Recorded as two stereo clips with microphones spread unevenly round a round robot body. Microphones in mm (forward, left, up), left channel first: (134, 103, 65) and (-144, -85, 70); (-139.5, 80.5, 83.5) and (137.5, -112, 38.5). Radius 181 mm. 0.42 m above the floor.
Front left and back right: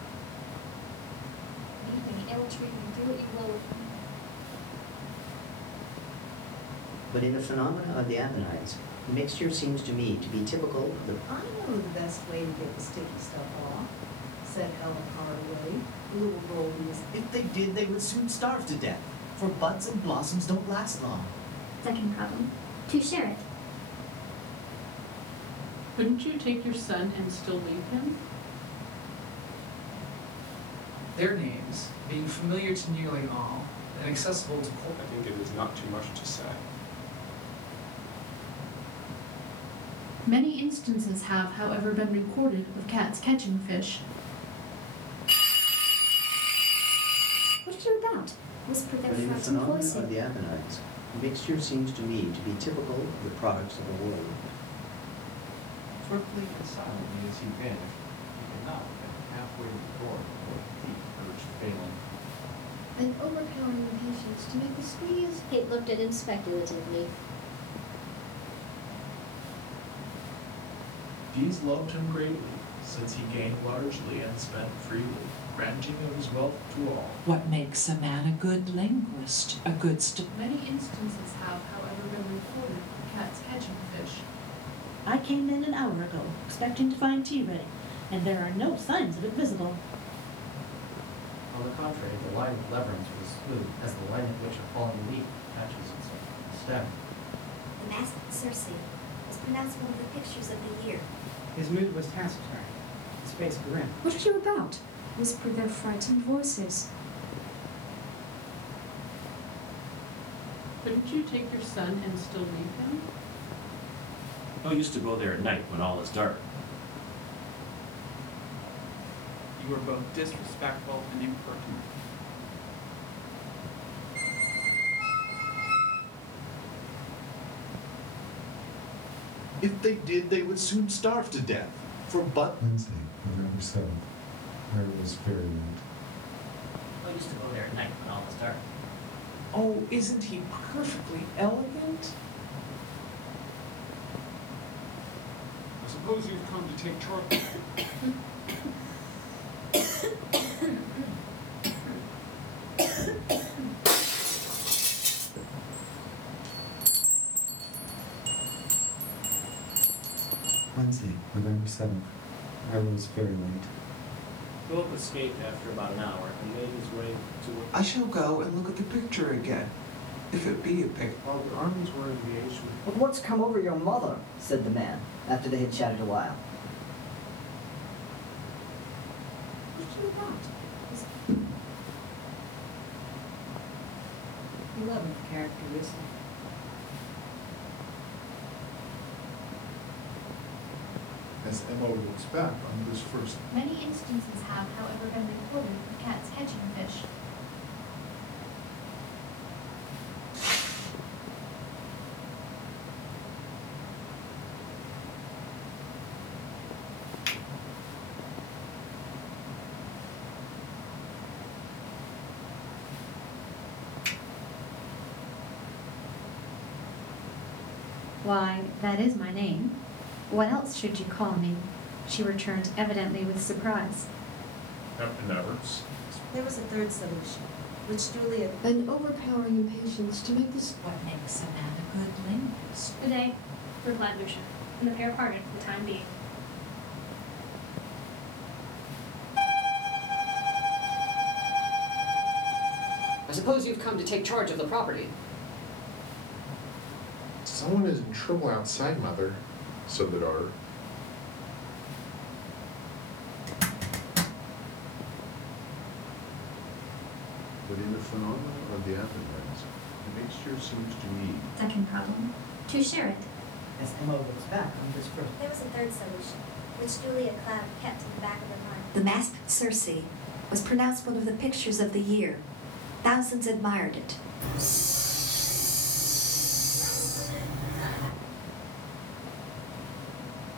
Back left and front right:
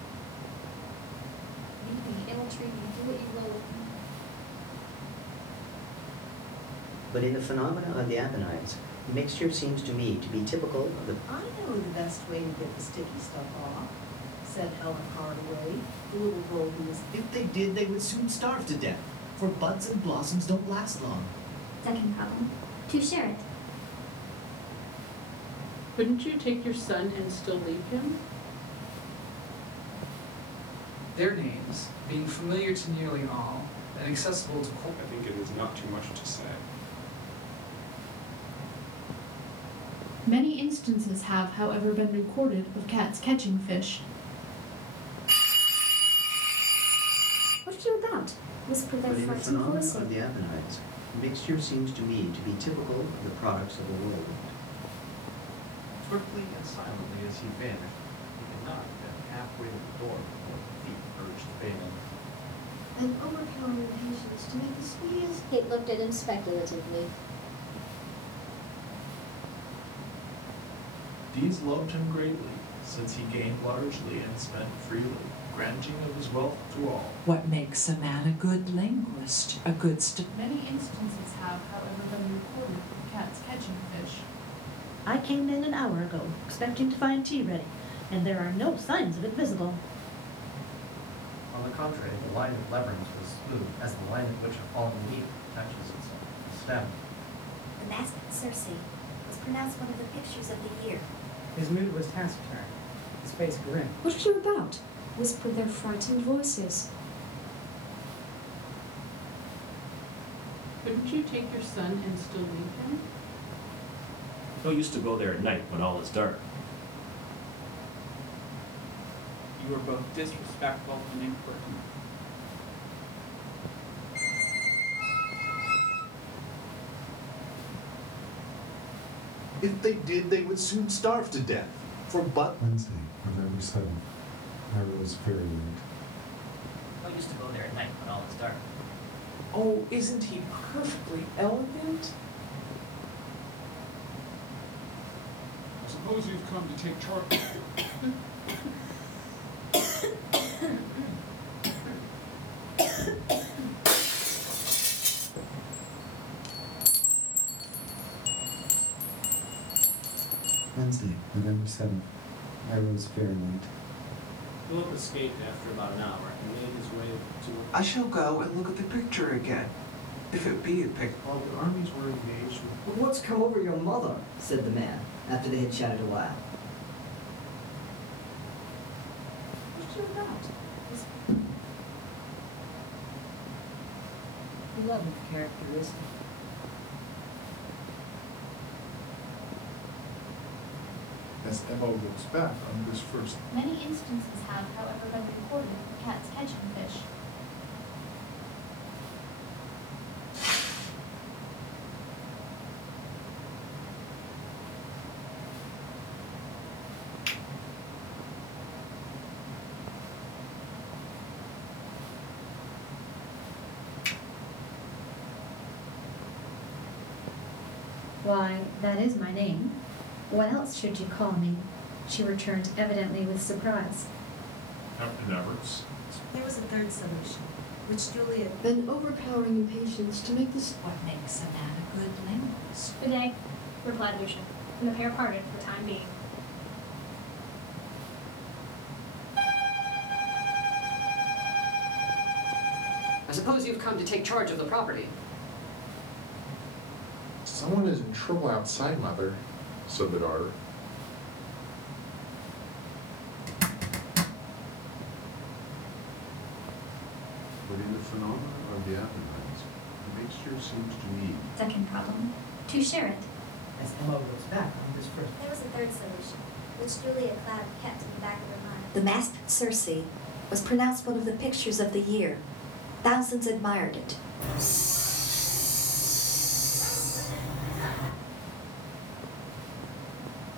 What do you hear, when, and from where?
1.8 s a woman speaking: 30° right, 1.0 m
7.1 s a man speaking: 45° left, 1.0 m
11.3 s a woman speaking: 160° left, 1.9 m
17.1 s a man speaking: 40° right, 1.0 m
21.8 s a woman speaking: 80° left, 1.3 m
26.0 s a woman speaking: 160° right, 1.1 m
31.1 s a man speaking: 155° left, 1.9 m
35.0 s a man speaking: 30° right, 0.9 m
40.3 s a woman speaking: 90° right, 1.0 m
45.3 s a phone ringing: 5° right, 0.6 m
47.7 s a woman speaking: 55° left, 0.8 m
49.1 s a man speaking: 145° left, 1.2 m
56.0 s a man speaking: 155° left, 1.9 m
63.0 s a woman speaking: 165° left, 1.6 m
65.5 s a woman speaking: 65° left, 0.9 m
71.3 s a man speaking: 125° right, 1.6 m
77.3 s a woman speaking: 125° right, 0.8 m
80.3 s a woman speaking: 125° right, 1.5 m
85.1 s a woman speaking: 110° right, 0.7 m
91.5 s a man speaking: 160° left, 2 m
97.8 s a woman speaking: 120° right, 1.3 m
101.6 s a man speaking: 125° right, 0.9 m
104.0 s a woman speaking: 145° right, 0.8 m
110.8 s a woman speaking: 35° right, 0.9 m
114.6 s a man speaking: 80° right, 1.0 m
119.6 s a woman speaking: 80° left, 0.8 m
124.2 s a squeak: 175° left, 1.2 m
129.6 s a man speaking: 60° left, 0.9 m
132.6 s a man speaking: 155° left, 2.0 m
137.0 s a man speaking: 170° left, 1.8 m
139.5 s a woman speaking: 65° left, 1.1 m
145.8 s a man speaking: 10° left, 1.3 m
147.3 s a cough: straight behind, 0.8 m
153.8 s breaking glass: 110° left, 1.7 m
155.4 s a chime: 155° left, 0.5 m
160.8 s a man speaking: 45° right, 1.1 m
164.7 s a man speaking: 135° left, 0.8 m
167.7 s a woman speaking: 160° left, 1.6 m
171.2 s a man speaking: 135° left, 1.6 m
172.9 s a man speaking: 95° left, 1.9 m
179.7 s a woman speaking: 155° left, 1.7 m
181.3 s a thud: 145° left, 1.5 m
184.8 s a man speaking: 160° left, 0.9 m
191.4 s a man speaking: 175° left, 1.0 m
193.5 s a woman speaking: 150° left, 1.9 m
200.3 s a whoosh: straight behind, 1.3 m
207.3 s a finger snap: 80° left, 1.6 m
214.0 s a finger snap: 160° left, 1.8 m
218.2 s a woman speaking: 115° left, 1.0 m
225.0 s a man speaking: 140° left, 1.8 m
226.3 s a woman speaking: 140° left, 0.9 m
228.6 s a woman speaking: 90° left, 1.2 m
230.8 s a woman speaking: 165° left, 1.6 m
233.0 s a woman speaking: 140° right, 1.1 m
239.4 s a violin: 15° left, 0.8 m
243.3 s a man speaking: 105° left, 1.1 m
247.5 s a man speaking: straight ahead, 0.8 m
253.5 s a zipper: 80° right, 0.8 m
257.6 s a man speaking: 55° left, 1.6 m
261.6 s a woman speaking: 175° left, 1.6 m
263.8 s a man speaking: 160° left, 2 m
265.4 s a woman speaking: 5° left, 1.2 m
268.9 s a woman speaking: 130° right, 1.0 m
274.4 s a hiss: 120° right, 1.6 m